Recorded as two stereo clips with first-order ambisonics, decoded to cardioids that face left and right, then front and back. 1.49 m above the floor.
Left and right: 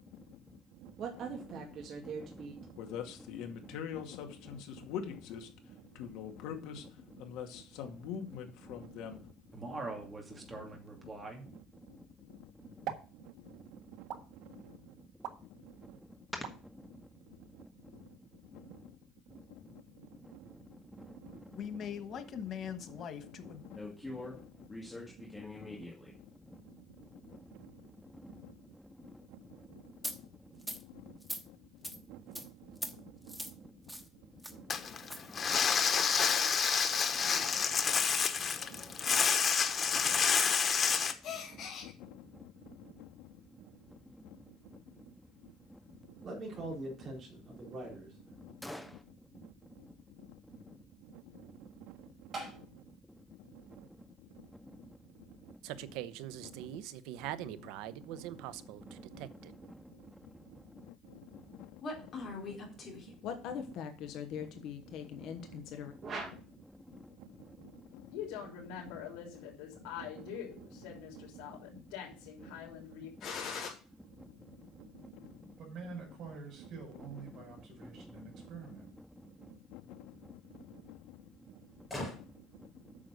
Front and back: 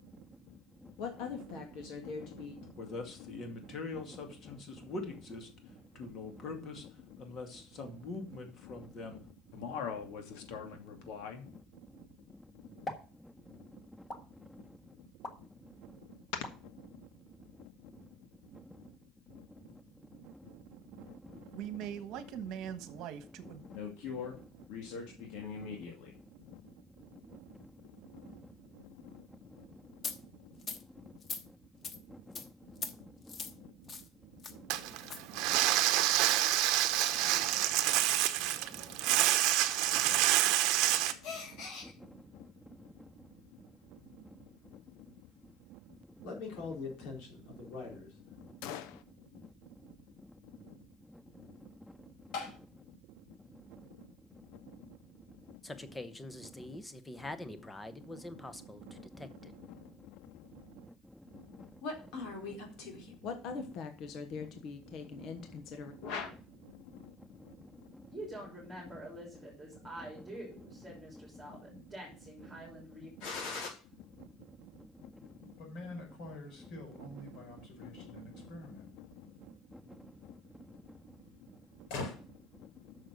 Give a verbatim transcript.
What other factors are there to be? For thus the immaterial substances would exist to no purpose unless some movement from them. Tomorrow, was the startling reply. We may liken man's life to a... No cure. Research beginning immediately. Let me call the attention of the writers. Such occasions as these, if he had any pride, it was impossible to detect it. What are we up to here? What other factors are there to be taken into consideration? You don't remember Elizabeth as I do, said Mister Salvin, dancing Highland Reef. But man acquires skill only by observation and experiment.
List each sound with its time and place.
1.0 s a woman speaking: 35° right, 2 m
2.8 s a man speaking: 60° left, 2.5 m
9.5 s a man speaking: 15° right, 2.5 m
12.9 s a pop: 65° right, 1.3 m
16.3 s snoring: 5° left, 1.4 m
21.5 s a man speaking: 145° left, 1.2 m
23.7 s a man speaking: 10° left, 2 m
30.0 s a dropped coin: 5° right, 1.0 m
34.7 s crumpling: 155° left, 0.9 m
41.2 s a gasp: 35° left, 3.5 m
46.2 s a man speaking: 30° right, 4.5 m
48.6 s a gunshot: straight ahead, 0.8 m
52.3 s tapping: 20° right, 5.5 m
55.6 s a man speaking: 85° right, 0.8 m
61.8 s a woman speaking: 30° left, 4.5 m
63.2 s a woman speaking: 45° left, 1.2 m
66.0 s a whoosh: 25° right, 2.5 m
68.1 s a woman speaking: 95° left, 3.5 m
73.2 s a gunshot: 35° left, 4.5 m
75.6 s a man speaking: 40° right, 6 m
81.9 s a gunshot: 5° left, 5 m